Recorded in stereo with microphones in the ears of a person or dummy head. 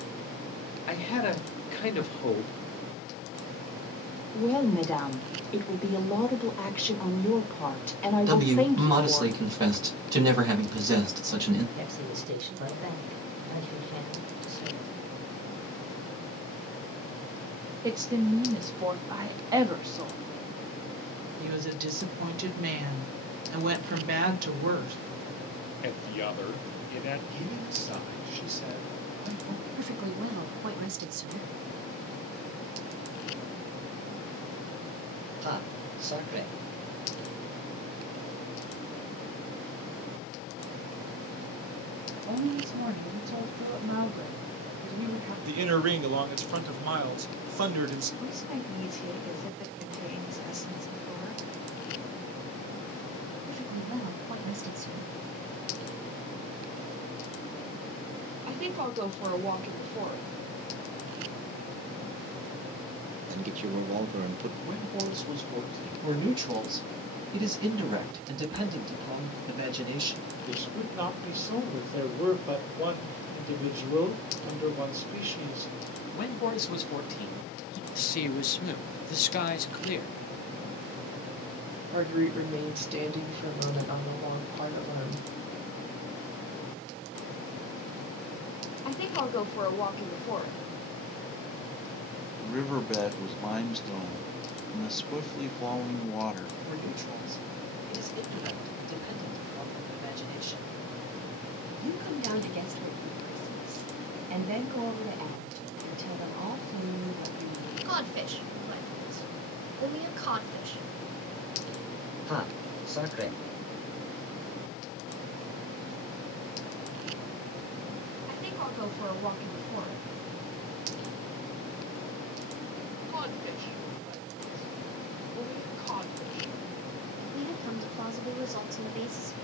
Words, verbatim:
I had a kind of hope. Well, madame, it will be a laudable action on your part, and I W. will thank you modestly for... confessed to never having possessed such an... Exit the station by bank. It's the meanest sport I ever saw. He was a disappointed man and went from bad to worse. At the other, in that eating side, she said, I hope perfectly well, quite rested, sir. Ah, sacre. Only this morning we told Philip Mowbray that we would have... The inner ring along its front of miles thundered in... What's magnesium as if it contains essence of bark? Perfectly well, quite rested, sir. I think I'll go for a walk in the forest. Then get your revolver and put... When Horace was fourteen... We're neutrals. It is indirect and dependent upon imagination. This would not be so if there were but one individual under one species. When Horace was fourteen, he... The sea was smooth, the skies clear. Marguerite remained standing for a moment on the long part alone. I think I'll go for a walk in the forest. The riverbed was limestone, and the swiftly flowing water... We're neutrals. It is indirect and dependent upon imagination. You come down to Guestwick for Christmas, and then go over to Abington and tell them all plainly what you mean. Codfish, replied the ghost. Only a codfish. Ah, sacre. I think I'll go for a walk in the forest. Codfish, replied the ghost. Only a codfish. We had come to plausible results on the basis of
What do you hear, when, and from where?
0.9 s a man speaking: 35° left (ahead or behind), 1.0 m
4.3 s a woman speaking: 10° left (ahead or behind), 0.9 m
8.3 s a man speaking: 20° right (ahead or behind), 1.8 m
11.8 s a woman speaking: 70° right (ahead or behind), 1.4 m
17.8 s a woman speaking: 20° right (ahead or behind), 0.5 m
21.4 s a woman speaking: 50° right (ahead or behind), 1.3 m
25.8 s a man speaking: 55° left (ahead or behind), 0.5 m
27.3 s a man speaking: 40° right (ahead or behind), 1.5 m
29.8 s a woman speaking: 60° right (ahead or behind), 0.7 m
35.4 s a man speaking: 45° right (ahead or behind), 1.1 m
42.3 s a woman speaking: 65° right (ahead or behind), 0.9 m
45.5 s a man speaking: 85° right, 0.6 m
48.2 s a woman speaking: centre (ahead or behind), 0.9 m
53.5 s a woman speaking: 35° right (ahead or behind), 1.0 m
58.5 s a woman speaking: 40° right (ahead or behind), 1.1 m
63.3 s a man speaking: 45° right (ahead or behind), 0.5 m
64.6 s a man speaking: 35° right (ahead or behind), 1.1 m
66.0 s a man speaking: 25° right (ahead or behind), 1.8 m
70.5 s a man speaking: 20° right (ahead or behind), 1.5 m
76.1 s a man speaking: 55° left (ahead or behind), 1.0 m
77.9 s a man speaking: 50° left (ahead or behind), 0.6 m
81.9 s a woman speaking: 35° right (ahead or behind), 1.5 m
88.8 s a woman speaking: 30° left (ahead or behind), 0.7 m
92.4 s a man speaking: centre (ahead or behind), 0.5 m
96.6 s a man speaking: 20° right (ahead or behind), 1.6 m
101.8 s a woman speaking: 40° right (ahead or behind), 1.0 m
107.8 s a woman speaking: 75° right (ahead or behind), 0.8 m
112.3 s a man speaking: centre (ahead or behind), 0.8 m
118.3 s a woman speaking: 75° right (ahead or behind), 1.6 m
123.1 s a woman speaking: 20° right (ahead or behind), 1.4 m
127.2 s a woman speaking: 35° right (ahead or behind), 0.7 m